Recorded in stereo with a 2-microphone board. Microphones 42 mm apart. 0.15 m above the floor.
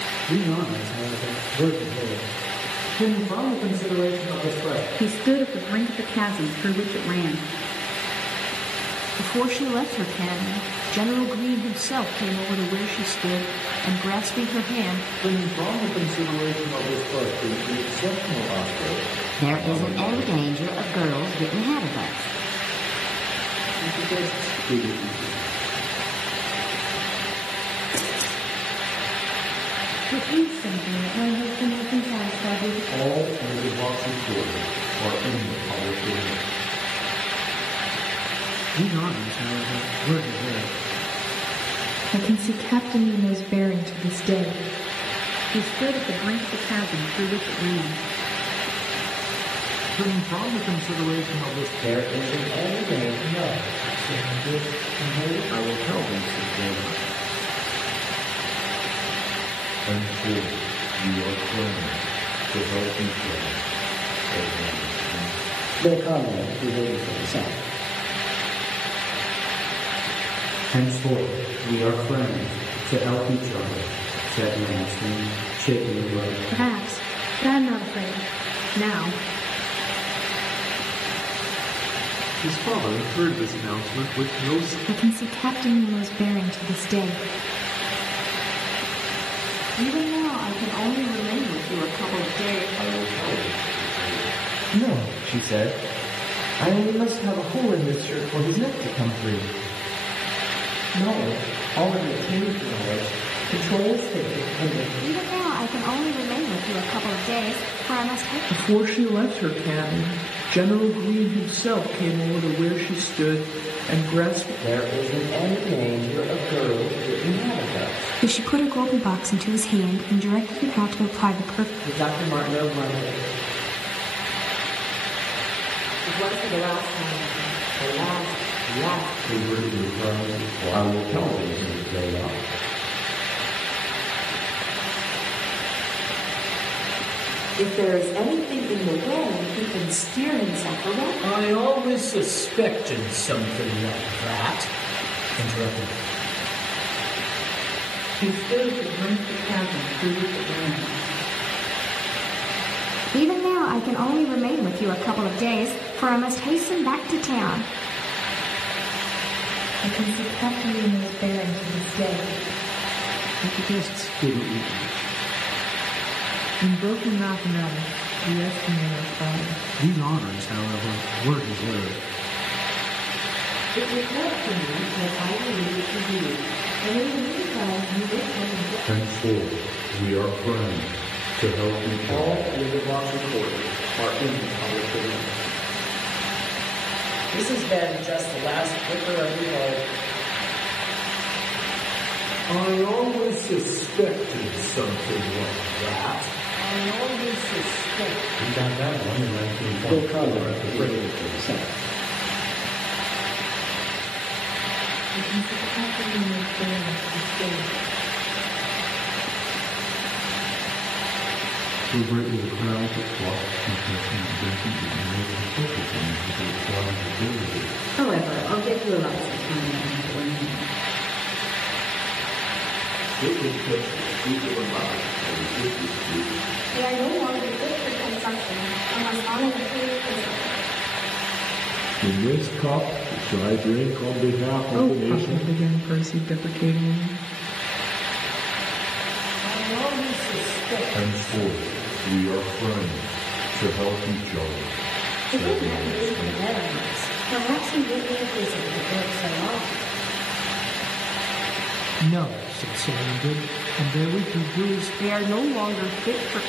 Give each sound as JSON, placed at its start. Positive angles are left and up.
{"t": 0.3, "sound": "a man speaking", "side_deg": -20, "distance_m": 3.5}
{"t": 3.0, "sound": "a man speaking", "side_deg": 75, "distance_m": 8.5}
{"t": 5.0, "sound": "a woman speaking", "side_deg": 50, "distance_m": 2.0}
{"t": 9.2, "sound": "a woman speaking", "side_deg": -25, "distance_m": 1.1}
{"t": 15.2, "sound": "a man speaking", "side_deg": 55, "distance_m": 3.5}
{"t": 19.4, "sound": "a woman speaking", "side_deg": -25, "distance_m": 1.1}
{"t": 23.8, "sound": "a man speaking", "side_deg": -65, "distance_m": 3.5}
{"t": 27.9, "sound": "a camera shutter", "side_deg": 85, "distance_m": 8.5}
{"t": 30.1, "sound": "a woman speaking", "side_deg": 70, "distance_m": 3.0}
{"t": 32.9, "sound": "a man speaking", "side_deg": 15, "distance_m": 5.5}
{"t": 38.8, "sound": "a man speaking", "side_deg": -35, "distance_m": 1.3}
{"t": 42.1, "sound": "a woman speaking", "side_deg": -20, "distance_m": 2.0}
{"t": 45.5, "sound": "a woman speaking", "side_deg": -30, "distance_m": 1.6}
{"t": 50.0, "sound": "a man speaking", "side_deg": -30, "distance_m": 1.2}
{"t": 51.8, "sound": "a woman speaking", "side_deg": 55, "distance_m": 4.5}
{"t": 53.2, "sound": "a man speaking", "side_deg": 30, "distance_m": 5.0}
{"t": 55.5, "sound": "a man speaking", "side_deg": 50, "distance_m": 2.0}
{"t": 59.9, "sound": "a man speaking", "side_deg": -40, "distance_m": 7.0}
{"t": 65.8, "sound": "a man speaking", "side_deg": 0, "distance_m": 3.5}
{"t": 70.7, "sound": "a man speaking", "side_deg": 80, "distance_m": 9.0}
{"t": 76.5, "sound": "a woman speaking", "side_deg": -20, "distance_m": 2.0}
{"t": 82.4, "sound": "a man speaking", "side_deg": -25, "distance_m": 2.0}
{"t": 84.9, "sound": "a woman speaking", "side_deg": -10, "distance_m": 1.3}
{"t": 89.8, "sound": "a woman speaking", "side_deg": 15, "distance_m": 1.6}
{"t": 92.8, "sound": "a man speaking", "side_deg": -50, "distance_m": 8.0}
{"t": 94.7, "sound": "a man speaking", "side_deg": -35, "distance_m": 4.5}
{"t": 100.9, "sound": "a man speaking", "side_deg": 65, "distance_m": 7.5}
{"t": 105.0, "sound": "a woman speaking", "side_deg": -25, "distance_m": 1.1}
{"t": 108.5, "sound": "a woman speaking", "side_deg": -40, "distance_m": 2.0}
{"t": 114.6, "sound": "a woman speaking", "side_deg": 70, "distance_m": 6.0}
{"t": 118.2, "sound": "a woman speaking", "side_deg": -5, "distance_m": 1.1}
{"t": 121.8, "sound": "a man speaking", "side_deg": 55, "distance_m": 6.5}
{"t": 126.1, "sound": "a woman speaking", "side_deg": 75, "distance_m": 4.5}
{"t": 129.3, "sound": "a man speaking", "side_deg": 70, "distance_m": 6.5}
{"t": 130.7, "sound": "a man speaking", "side_deg": 45, "distance_m": 4.5}
{"t": 137.6, "sound": "a woman speaking", "side_deg": 10, "distance_m": 4.5}
{"t": 141.2, "sound": "a man speaking", "side_deg": 0, "distance_m": 3.0}
{"t": 148.2, "sound": "a woman speaking", "side_deg": -30, "distance_m": 6.0}
{"t": 153.1, "sound": "a woman speaking", "side_deg": -25, "distance_m": 1.3}
{"t": 159.8, "sound": "a woman speaking", "side_deg": 50, "distance_m": 4.0}
{"t": 163.4, "sound": "a man speaking", "side_deg": -5, "distance_m": 1.3}
{"t": 166.6, "sound": "a woman speaking", "side_deg": -40, "distance_m": 1.7}
{"t": 169.8, "sound": "a man speaking", "side_deg": -15, "distance_m": 1.1}
{"t": 173.8, "sound": "a woman speaking", "side_deg": -35, "distance_m": 10.0}
{"t": 178.9, "sound": "a man speaking", "side_deg": 60, "distance_m": 4.0}
{"t": 182.1, "sound": "a man speaking", "side_deg": 70, "distance_m": 5.5}
{"t": 187.3, "sound": "a woman speaking", "side_deg": 5, "distance_m": 4.5}
{"t": 192.5, "sound": "a man speaking", "side_deg": 70, "distance_m": 5.0}
{"t": 196.6, "sound": "a man speaking", "side_deg": -65, "distance_m": 7.0}
{"t": 198.4, "sound": "a man speaking", "side_deg": -40, "distance_m": 5.5}
{"t": 199.9, "sound": "a man speaking", "side_deg": 30, "distance_m": 2.5}
{"t": 205.1, "sound": "a woman speaking", "side_deg": 45, "distance_m": 3.5}
{"t": 211.9, "sound": "a man speaking", "side_deg": 5, "distance_m": 5.5}
{"t": 218.0, "sound": "a woman speaking", "side_deg": 20, "distance_m": 2.5}
{"t": 223.2, "sound": "a man speaking", "side_deg": -15, "distance_m": 9.5}
{"t": 226.7, "sound": "a woman speaking", "side_deg": -60, "distance_m": 5.5}
{"t": 232.0, "sound": "a man speaking", "side_deg": 40, "distance_m": 1.5}
{"t": 234.7, "sound": "a woman speaking", "side_deg": -5, "distance_m": 2.0}
{"t": 239.4, "sound": "a man speaking", "side_deg": -15, "distance_m": 4.5}
{"t": 240.9, "sound": "a man speaking", "side_deg": -75, "distance_m": 5.5}
{"t": 245.3, "sound": "a woman speaking", "side_deg": 0, "distance_m": 5.0}
{"t": 252.0, "sound": "a man speaking", "side_deg": -10, "distance_m": 1.2}
{"t": 255.0, "sound": "a woman speaking", "side_deg": -20, "distance_m": 1.0}